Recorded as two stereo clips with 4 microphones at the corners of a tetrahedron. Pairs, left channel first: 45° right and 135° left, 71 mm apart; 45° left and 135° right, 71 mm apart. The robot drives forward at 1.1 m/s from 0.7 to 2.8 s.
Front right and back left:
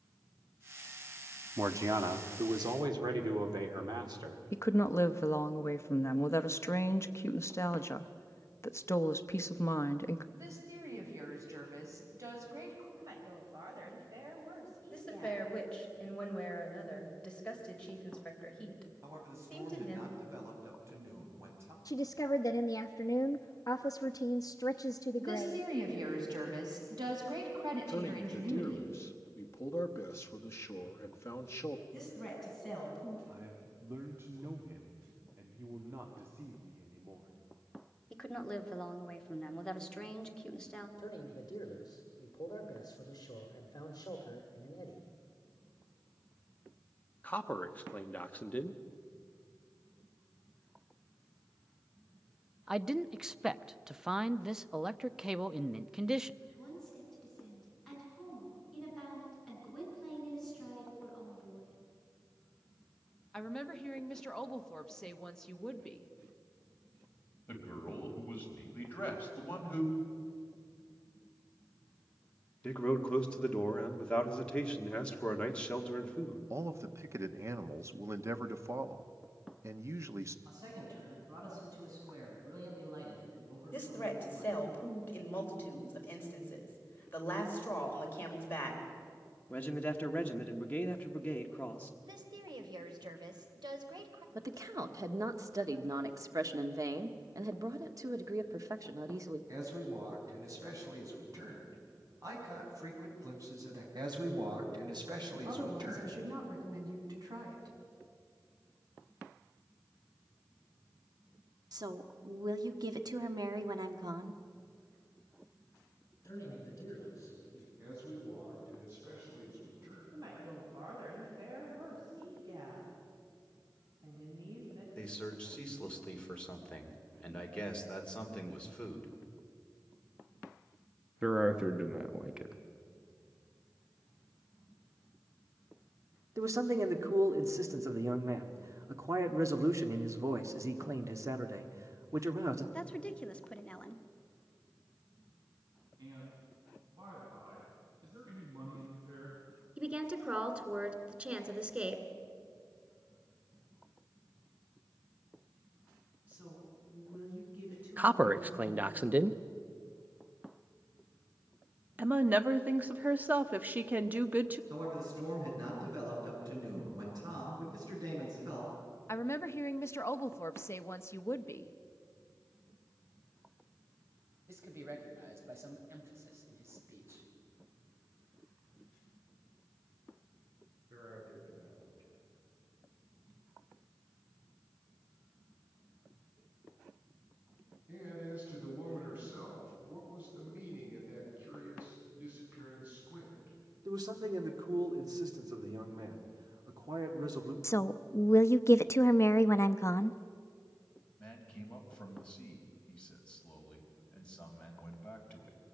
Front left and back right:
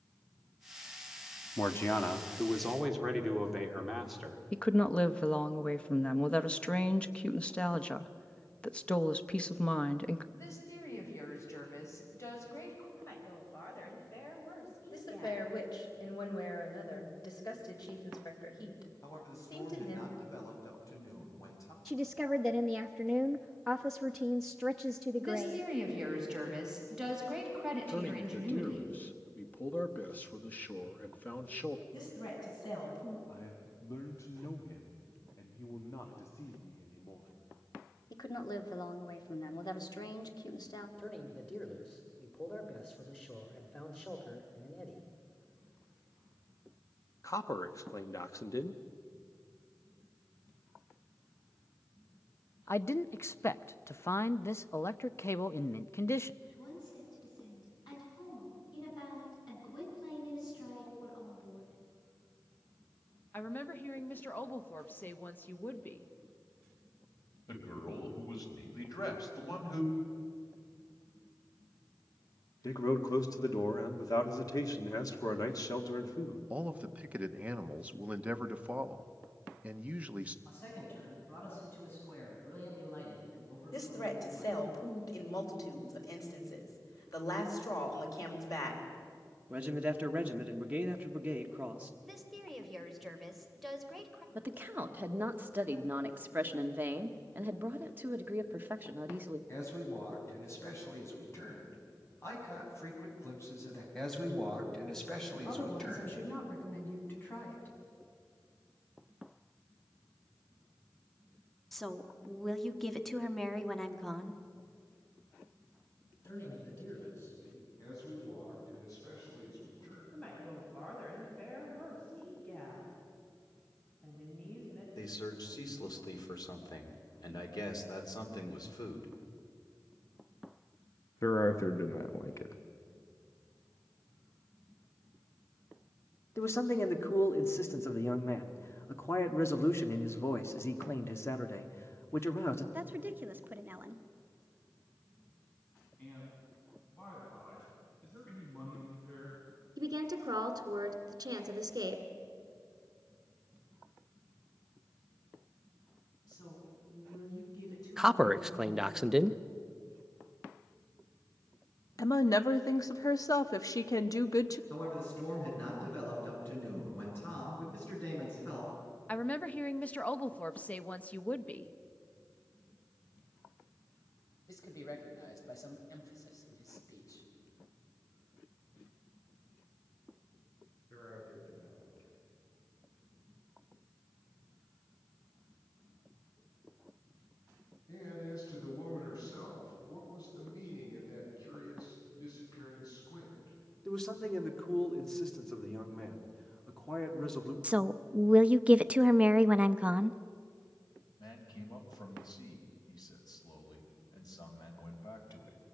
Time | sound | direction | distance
1.6 | a man speaking | 90° left | 1.3 m
4.5 | a woman speaking | 20° right | 0.8 m
10.3 | a woman speaking | 90° left | 5 m
13.0 | a woman speaking | 95° left | 4.5 m
14.9 | a woman speaking | 30° left | 4 m
19.0 | a man speaking | 85° left | 5 m
21.9 | a woman speaking | 45° right | 0.7 m
25.2 | a woman speaking | 145° left | 4 m
27.9 | a man speaking | 10° right | 1.2 m
31.9 | a woman speaking | 40° left | 5.5 m
33.3 | a man speaking | 85° left | 1.6 m
38.1 | a woman speaking | 35° left | 1.7 m
41.0 | a man speaking | 20° right | 1.8 m
47.2 | a man speaking | 20° left | 1.0 m
52.7 | a man speaking | 60° left | 0.5 m
56.4 | a woman speaking | 40° left | 8.5 m
63.3 | a woman speaking | 30° left | 1.0 m
67.5 | a man speaking | 15° left | 4 m
72.6 | a man speaking | 25° left | 1.7 m
76.5 | a man speaking | 160° left | 1.0 m
80.5 | a man speaking | 105° left | 6.5 m
83.7 | a woman speaking | 15° left | 3.5 m
89.5 | a man speaking | 90° right | 1.1 m
92.0 | a woman speaking | 135° left | 2.5 m
94.3 | a woman speaking | 165° left | 1.4 m
99.5 | a man speaking | 95° left | 6 m
104.0 | a man speaking | 130° left | 4.5 m
105.4 | a woman speaking | 110° left | 5 m
111.7 | a woman speaking | 135° left | 1.3 m
116.2 | a man speaking | straight ahead | 9 m
117.8 | a man speaking | 75° left | 7.5 m
120.1 | a woman speaking | 115° left | 5.5 m
125.0 | a man speaking | 30° left | 2.5 m
131.2 | a man speaking | 60° left | 0.9 m
136.4 | a man speaking | 95° left | 1.5 m
142.7 | a woman speaking | 105° right | 1.0 m
146.0 | a man speaking | 110° left | 5.5 m
149.8 | a woman speaking | 155° right | 2.5 m
156.3 | a woman speaking | 65° left | 7.5 m
158.0 | a man speaking | 150° left | 0.6 m
162.0 | a woman speaking | 70° left | 0.9 m
164.7 | a man speaking | 105° left | 10 m
169.1 | a woman speaking | 15° right | 0.8 m
174.5 | a man speaking | 80° left | 4 m
180.9 | a man speaking | 100° left | 9 m
187.9 | a man speaking | 70° left | 7 m
193.8 | a man speaking | 130° left | 2.5 m
197.6 | a woman speaking | 70° right | 0.6 m
201.2 | a man speaking | 30° left | 3.5 m